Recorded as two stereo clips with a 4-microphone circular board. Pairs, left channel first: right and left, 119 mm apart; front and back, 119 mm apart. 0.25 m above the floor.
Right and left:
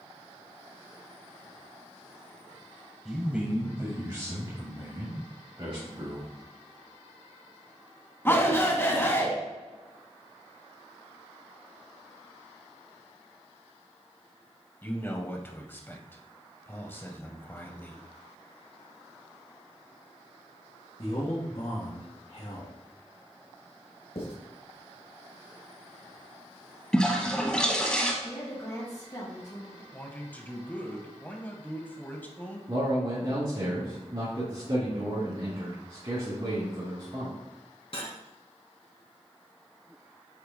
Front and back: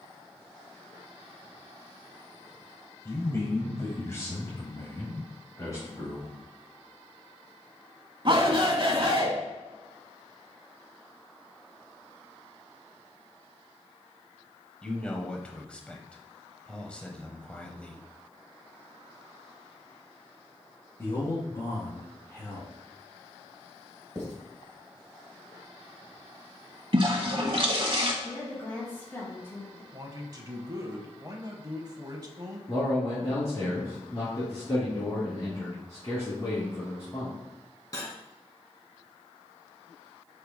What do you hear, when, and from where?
3.0 s a man speaking: straight ahead, 1.2 m; by 6.3 s 65° left, 3 m
8.2 s a shout: 155° right, 2.0 m
14.8 s a man speaking: 60° right, 0.9 m
21.0 s a man speaking: 55° right, 2 m
24.1 s writing: 115° right, 2.5 m
26.9 s a toilet flushing: 170° right, 1.1 m
28.2 s a woman speaking: 55° right, 1.6 m
29.9 s a man speaking: 155° right, 1.1 m
32.7 s a man speaking: 50° left, 2.5 m
37.9 s cutlery clinking: 55° right, 1.7 m